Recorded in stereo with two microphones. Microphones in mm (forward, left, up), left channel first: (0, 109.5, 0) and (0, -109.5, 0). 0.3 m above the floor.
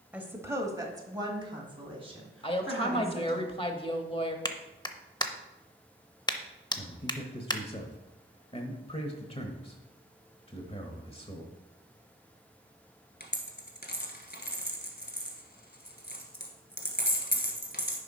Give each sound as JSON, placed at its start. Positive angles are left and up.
{"t": 0.1, "sound": "a woman speaking", "side_deg": -5, "distance_m": 1.2}
{"t": 2.4, "sound": "a woman speaking", "side_deg": 25, "distance_m": 1.0}
{"t": 4.5, "sound": "a clap", "side_deg": 20, "distance_m": 0.6}
{"t": 6.8, "sound": "a man speaking", "side_deg": 25, "distance_m": 1.1}
{"t": 13.2, "sound": "a dropped coin", "side_deg": 45, "distance_m": 1.3}